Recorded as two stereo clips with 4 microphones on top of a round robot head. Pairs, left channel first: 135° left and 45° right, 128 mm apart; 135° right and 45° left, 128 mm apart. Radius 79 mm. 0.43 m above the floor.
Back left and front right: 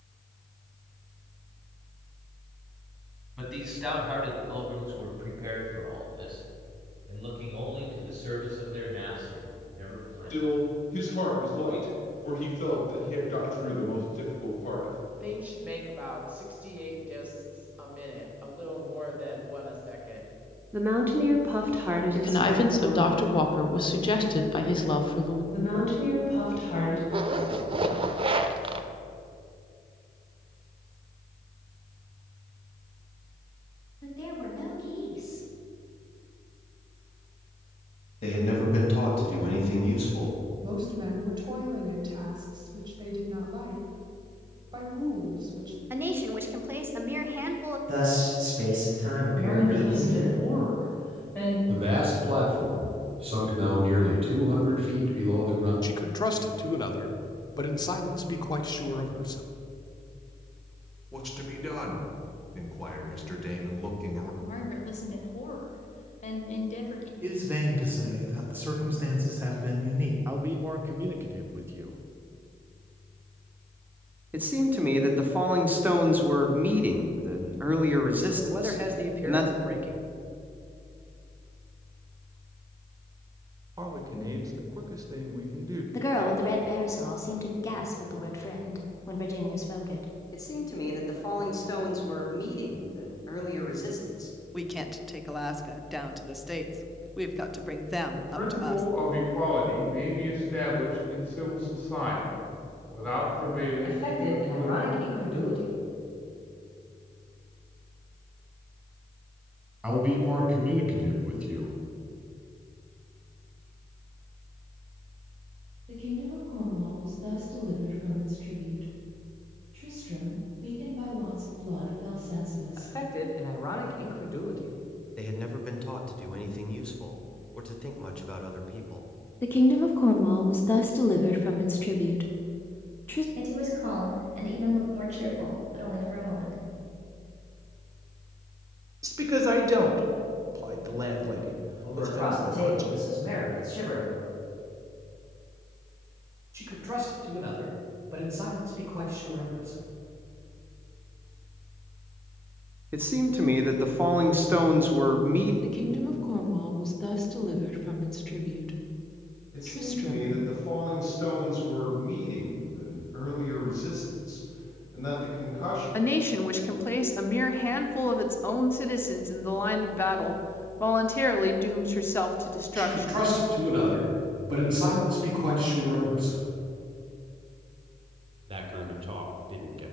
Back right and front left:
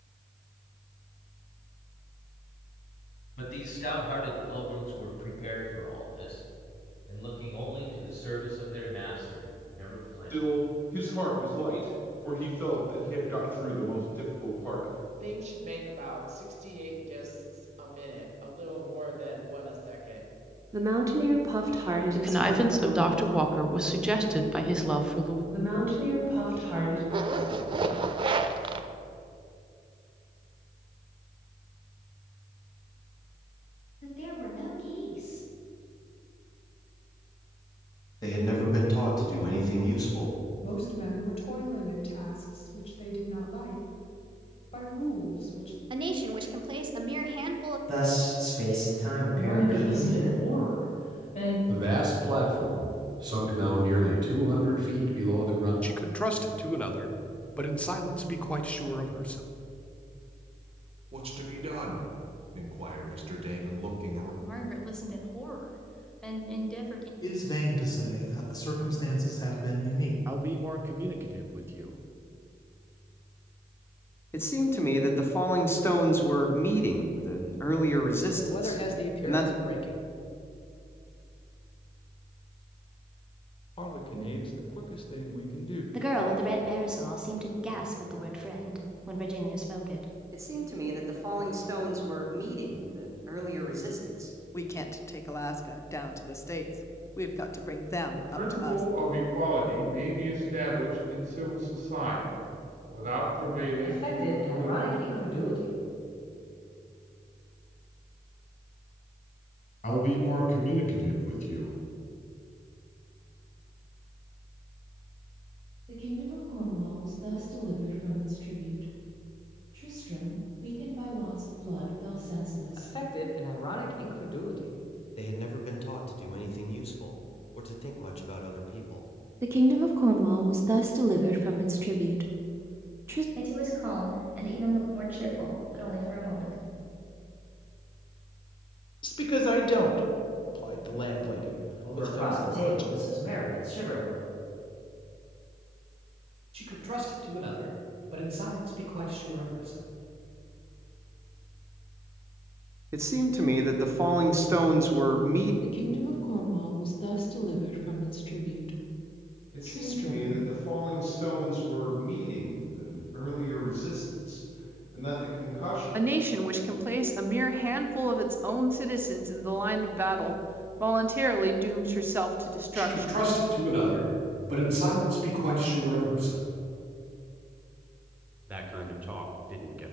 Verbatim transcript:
But these stout hearted pilgrims were prepared for all this, and looking only to the service of their Master, never flinched. Still, his heart was light, for he felt that he had got through the most difficult part of it. They should make about sixty-eight discs a minute, a little more than one a second. The mountaineer puffed hard at The his connivance pipe. of Doctor Walker was suggested by his love for the The mountaineer puffed hard. But there were no geese. They had never been taught to do anything useful. Most men were toiling at tasks which they did not like, by rules which A nation which can place a mere handful of Thus, space and time barely existed. The vast platform, sunk now nearly two hundred feet below the ground. She could trust to another, but in silence be quite sure of herself. What's to be done? Inquired Mister Damon, looking around. Margaret listened in horror and endeavored to. It is vain to say that the circumstances have been unique. I'll be more communicative with you. It seemed to me that the falling stones were meeting with an earlier resistance. The weather has the appearance that... of breaking. Arlequinade's the quickest thing we can do. The girl with the red parasol seemed to gasp at the word friend when Virginia spoke it. It seemed to me that the falling stones were meeting with an earlier resistance. We can't take Alaska down to the States. We've got to bring them up to us. The principle of equality may be established in civil society without prevailing effective ironic incredulity. I'll be more communicative with you. The kingdom of Cornwall was thus delivered from its tribute. Tristram, weakened by loss of blood, fell senseless. Effective in ironic incredulity. They had never been taught to do anything useful, or to think much about other people. The kingdom of Cornwall was thus delivered from its tribute. Tristram. Yet he was calm, and even looked more cheerful, but only for a moment. Just because I don't, replied the landlady. Over across the table, Missus Merrick was shivering. She could trust to another, but in silence be quite sure of herself. It seemed to me that the falling stones were meeting. The kingdom of Cornwall was thus delivered from its tribute. It seemed to me that the falling stones were meeting with an earlier resistance, and that the concussion... A nation which can place a mere handful of its own citizens in the line of battle voluntarily dooms herself to destruction. She could trust to another, but in silence be quite sure of herself. That kind of talk didn't get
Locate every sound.
3.4 s a man speaking: 135° right, 3 m; by 10.4 s 40° right, 3 m
10.3 s a man speaking: 150° left, 1.9 m
15.1 s a woman speaking: 35° left, 2 m
20.7 s a woman speaking: 15° left, 0.8 m
22.1 s a woman speaking: 125° left, 1.0 m
25.5 s a woman speaking: 125° left, 2 m
27.1 s a zipper: straight ahead, 0.5 m
34.0 s a woman speaking: 165° right, 3.5 m
38.2 s a man speaking: 170° left, 3 m
40.6 s a woman speaking: 100° right, 2 m
45.9 s a woman speaking: 20° left, 1.0 m
47.9 s a man speaking: 30° right, 3 m
49.4 s a woman speaking: 150° right, 2 m
51.7 s a man speaking: 10° right, 2.5 m
55.8 s a man speaking: 150° left, 0.9 m
61.1 s a man speaking: 50° left, 1.6 m
64.4 s a woman speaking: 140° left, 1.6 m
67.2 s a man speaking: 105° right, 1.3 m
70.2 s a man speaking: straight ahead, 0.8 m
74.3 s a man speaking: 100° right, 1.1 m
78.4 s a man speaking: 115° right, 1.1 m
83.8 s a man speaking: 100° right, 1.4 m
85.9 s a woman speaking: 120° left, 1.1 m
90.3 s a man speaking: 95° left, 1.8 m
94.5 s a woman speaking: 135° right, 0.8 m
98.2 s a man speaking: 40° left, 2 m
103.8 s a man speaking: 175° left, 3 m
109.8 s a man speaking: 125° right, 2.5 m
115.9 s a woman speaking: 15° right, 2 m
122.8 s a man speaking: 170° right, 1.3 m
125.2 s a man speaking: 145° right, 1.4 m
129.4 s a woman speaking: 85° left, 0.8 m
133.3 s a woman speaking: 30° right, 3 m
139.0 s a woman speaking: 100° right, 1.4 m
141.8 s a man speaking: 170° right, 3.5 m
146.5 s a man speaking: 20° left, 1.9 m
152.9 s a man speaking: 10° left, 0.8 m
155.6 s a woman speaking: 140° right, 1.2 m
159.5 s a man speaking: 165° right, 2.5 m
165.9 s a woman speaking: 95° left, 0.8 m
172.8 s a man speaking: 5° left, 3.5 m
178.5 s a man speaking: 30° right, 1.3 m